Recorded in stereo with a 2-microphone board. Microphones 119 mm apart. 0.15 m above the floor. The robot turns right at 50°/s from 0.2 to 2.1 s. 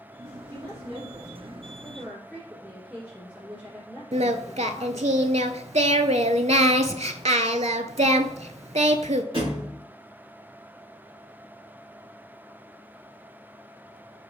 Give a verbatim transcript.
You must know, Gordon, there are frequently occasions on which I have left. Mocha and Tino, they're really nice. I love them. They poop.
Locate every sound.
0.5 s a woman speaking: 90° right, 3.5 m; by 5.1 s 10° right, 3.5 m
4.1 s singing: 75° right (ahead or behind), 0.5 m
9.3 s a thud: 45° right (ahead or behind), 3.5 m